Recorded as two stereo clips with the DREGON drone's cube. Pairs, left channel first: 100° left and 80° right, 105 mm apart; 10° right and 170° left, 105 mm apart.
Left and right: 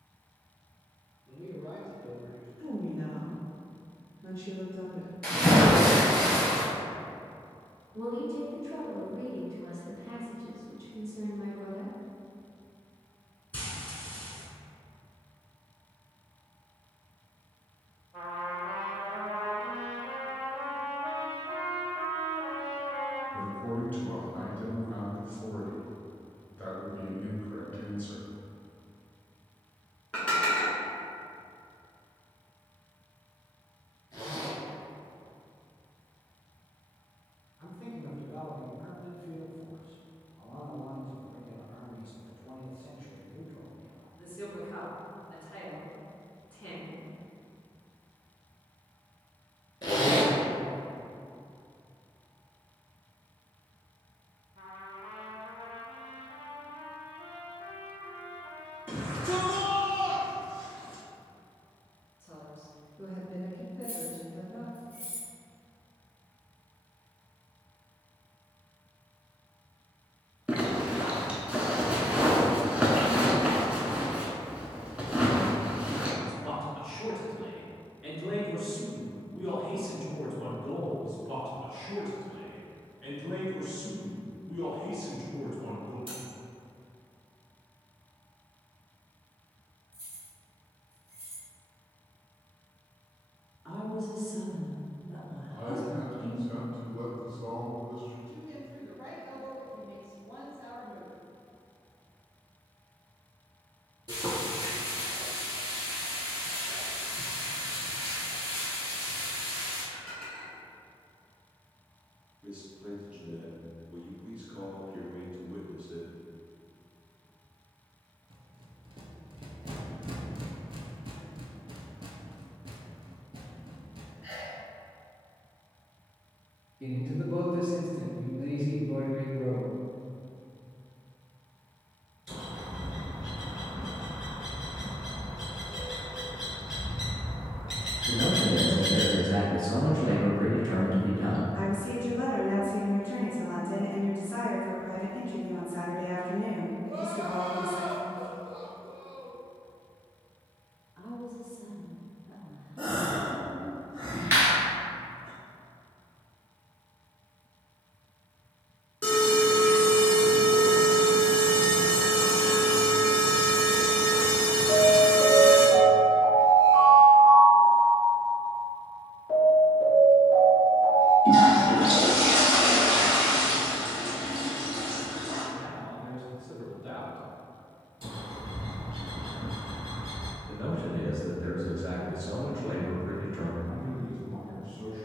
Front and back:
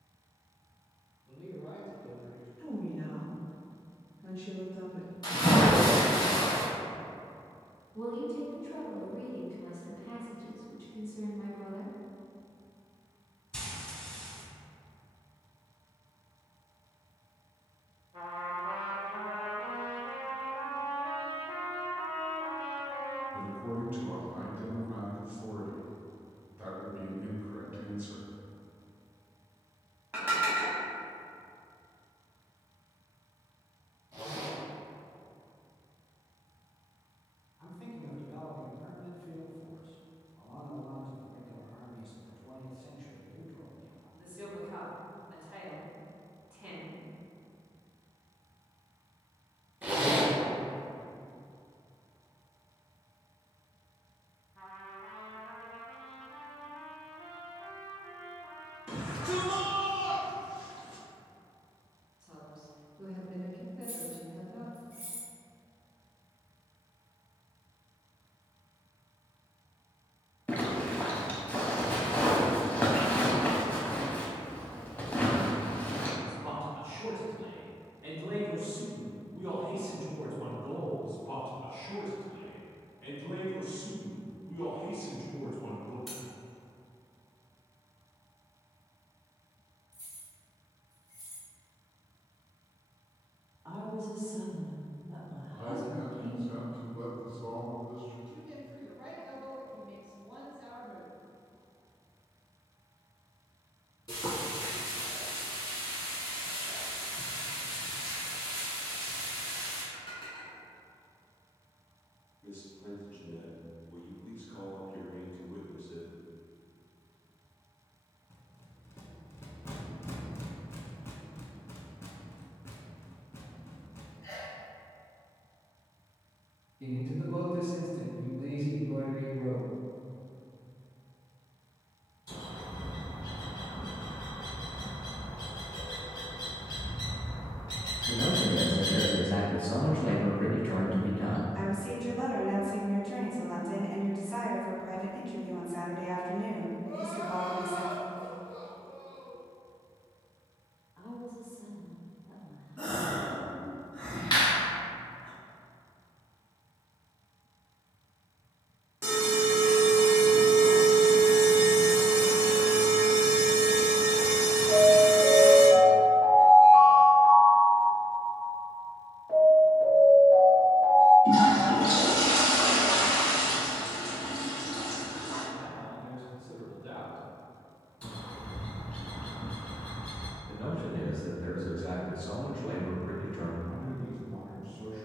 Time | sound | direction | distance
1.3 | a man speaking | 90° right | 1.2 m
2.6 | a woman speaking | 60° right | 1.2 m
5.2 | a splash | 20° left | 1.2 m
7.9 | a woman speaking | 55° right | 1.5 m
13.5 | frying | 55° left | 0.7 m
18.1 | a trumpet | 165° right | 1.2 m
23.3 | a man speaking | 135° left | 1.3 m
30.1 | dishes clattering | 155° left | 0.9 m
34.1 | a zipper | 135° left | 1.8 m
37.6 | a man speaking | 65° left | 1.0 m
44.2 | a woman speaking | 125° left | 1.0 m
49.8 | a zipper | 105° left | 0.7 m
54.5 | a trumpet | 90° right | 1.6 m
58.9 | a shout | 125° right | 1.9 m
62.2 | a woman speaking | 100° left | 1.1 m
63.8 | keys jangling | 135° left | 0.8 m
70.5 | a zipper | 40° right | 0.6 m
76.2 | a man speaking | 170° right | 1.3 m
81.0 | a man speaking | 10° left | 1.7 m
86.1 | cutlery clinking | 100° right | 1.5 m
89.9 | keys jangling | 140° right | 1.9 m
93.7 | a woman speaking | 165° right | 1.2 m
95.5 | a man speaking | 130° right | 1.9 m
98.3 | a woman speaking | 120° right | 1.2 m
104.1 | frying | 50° right | 1.7 m
109.9 | dishes clattering | 15° left | 1.4 m
112.4 | a man speaking | 25° right | 1.0 m
118.3 | a rattle | 75° right | 0.5 m
124.2 | a sneeze | 20° right | 1.4 m
126.8 | a man speaking | 145° right | 1.2 m
132.3 | a bird | 5° left | 1.1 m
138.1 | a man speaking | 80° right | 1.3 m
141.6 | a woman speaking | 75° left | 1.1 m
146.8 | crying | 90° right | 1.2 m
151.0 | a woman speaking | 20° right | 1.1 m
152.8 | a gasp | 85° right | 1.1 m
154.3 | a clap | 20° right | 1.6 m
159.0 | an alarm | 145° left | 0.7 m
164.7 | an alarm | 145° right | 2.0 m
171.2 | a toilet flushing | 55° right | 1.8 m
175.6 | a man speaking | 145° right | 1.7 m
178.0 | a bird | 90° right | 0.7 m
180.4 | a man speaking | 75° right | 1.8 m
183.7 | a man speaking | 110° right | 1.9 m